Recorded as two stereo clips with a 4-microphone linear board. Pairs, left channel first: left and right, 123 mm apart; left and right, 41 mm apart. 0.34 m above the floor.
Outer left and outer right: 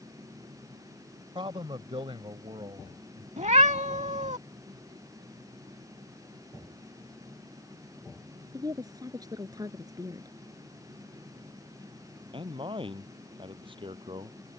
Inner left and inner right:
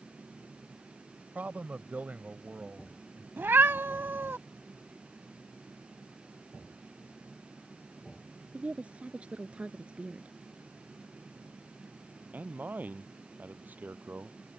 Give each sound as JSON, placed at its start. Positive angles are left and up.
{"t": 1.4, "sound": "a man speaking", "side_deg": -45}
{"t": 3.4, "sound": "a cat meowing", "side_deg": -70}
{"t": 8.5, "sound": "a woman speaking", "side_deg": -30}
{"t": 12.3, "sound": "a man speaking", "side_deg": -45}